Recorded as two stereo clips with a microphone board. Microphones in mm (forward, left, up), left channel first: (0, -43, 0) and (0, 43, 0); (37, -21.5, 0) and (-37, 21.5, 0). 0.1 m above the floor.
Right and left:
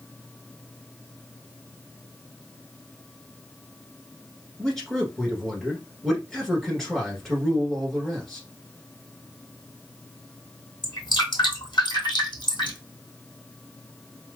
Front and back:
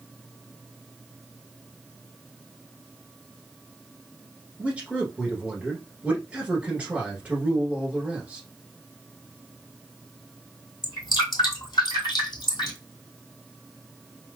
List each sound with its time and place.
4.6 s a man speaking: 170° right, 1.2 m
10.8 s dripping: 60° right, 2 m